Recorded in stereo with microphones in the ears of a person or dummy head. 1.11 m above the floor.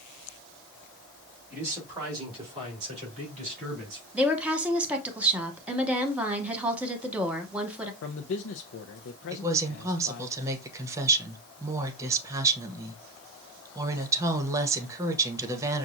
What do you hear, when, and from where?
1.5 s a man speaking: 10° right (ahead or behind), 2.5 m; by 4.0 s 50° right (ahead or behind), 3.5 m
4.1 s a woman speaking: 5° right (ahead or behind), 1.1 m
8.0 s a man speaking: 60° left (ahead or behind), 0.6 m
9.3 s a woman speaking: 15° right (ahead or behind), 0.9 m